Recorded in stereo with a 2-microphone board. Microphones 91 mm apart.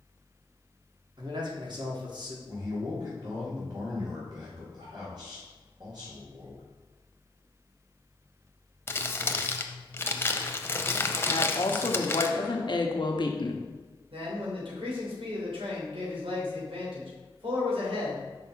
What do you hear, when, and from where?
1.2 s a man speaking: 55° right (ahead or behind), 1.8 m
2.5 s a man speaking: 50° right (ahead or behind), 3 m
8.9 s crumpling: 25° left (ahead or behind), 0.6 m
11.3 s a woman speaking: 55° left (ahead or behind), 1.1 m
14.1 s a man speaking: 80° right, 3 m